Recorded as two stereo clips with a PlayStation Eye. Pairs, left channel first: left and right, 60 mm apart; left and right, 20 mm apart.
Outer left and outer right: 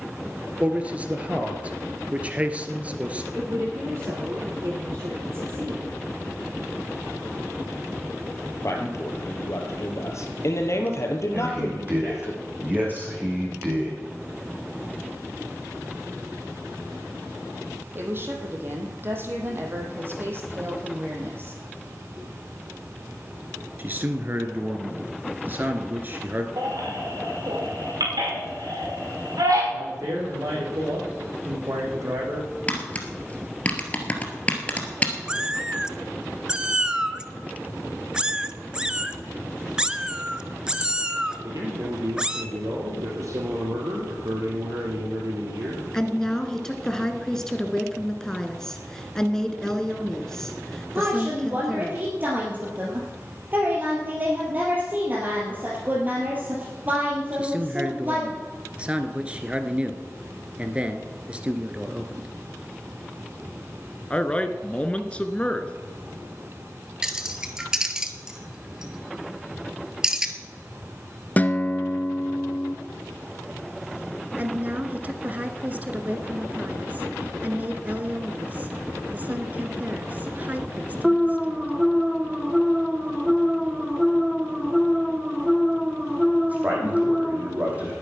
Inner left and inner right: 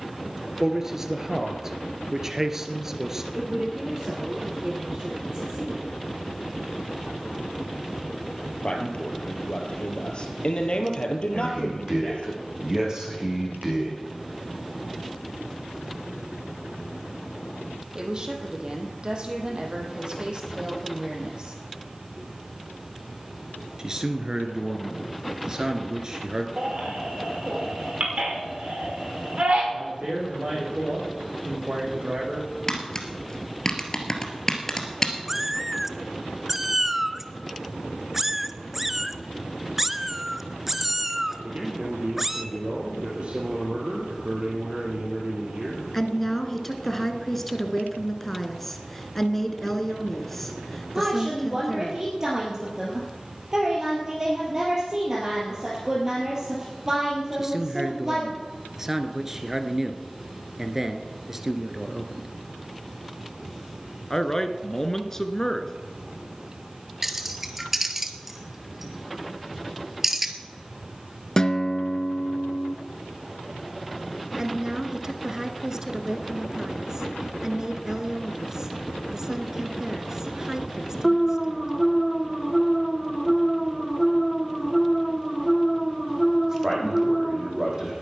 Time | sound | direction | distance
0.6 | a man speaking | 25° right (ahead or behind) | 1.7 m
3.4 | a woman speaking | 50° right (ahead or behind) | 9 m
8.6 | a man speaking | 55° left (ahead or behind) | 3 m
11.3 | a man speaking | 30° right (ahead or behind) | 6 m
17.9 | a woman speaking | 40° right (ahead or behind) | 3.5 m
23.8 | a man speaking | 35° right (ahead or behind) | 2 m
26.6 | a baby crying | 85° right | 6 m
29.7 | a man speaking | 60° right (ahead or behind) | 5.5 m
32.7 | tapping | 25° left (ahead or behind) | 2 m
35.3 | a cat meowing | 15° right (ahead or behind) | 0.7 m
41.4 | a man speaking | 60° right (ahead or behind) | 3 m
45.9 | a woman speaking | 10° left (ahead or behind) | 1.5 m
51.0 | a woman speaking | 30° right (ahead or behind) | 3.5 m
57.3 | a man speaking | 20° right (ahead or behind) | 1.5 m
64.1 | a man speaking | 20° left (ahead or behind) | 1.1 m
67.0 | keys jangling | 10° right (ahead or behind) | 1.2 m
71.4 | a guitar | 30° left (ahead or behind) | 0.8 m
74.4 | a woman speaking | 30° right (ahead or behind) | 1.3 m
81.0 | an alarm | centre (ahead or behind) | 0.8 m
86.5 | a man speaking | 25° right (ahead or behind) | 6 m